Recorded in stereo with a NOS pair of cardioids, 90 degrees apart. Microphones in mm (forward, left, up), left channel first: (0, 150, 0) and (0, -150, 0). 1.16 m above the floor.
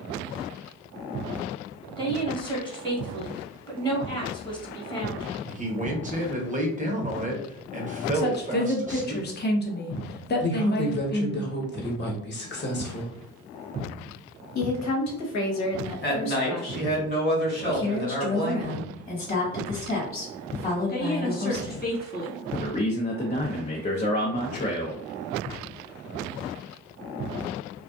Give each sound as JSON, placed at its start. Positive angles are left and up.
{"t": 2.0, "sound": "a woman speaking", "azimuth_deg": 15, "distance_m": 1.1}
{"t": 5.4, "sound": "a man speaking", "azimuth_deg": -25, "distance_m": 0.9}
{"t": 8.1, "sound": "a woman speaking", "azimuth_deg": 35, "distance_m": 0.8}
{"t": 10.4, "sound": "a woman speaking", "azimuth_deg": 35, "distance_m": 1.1}
{"t": 14.6, "sound": "a woman speaking", "azimuth_deg": 60, "distance_m": 1.1}
{"t": 16.0, "sound": "a man speaking", "azimuth_deg": 35, "distance_m": 1.4}
{"t": 17.6, "sound": "a woman speaking", "azimuth_deg": 25, "distance_m": 1.4}
{"t": 20.9, "sound": "a woman speaking", "azimuth_deg": 30, "distance_m": 1.3}
{"t": 22.5, "sound": "a man speaking", "azimuth_deg": 20, "distance_m": 0.6}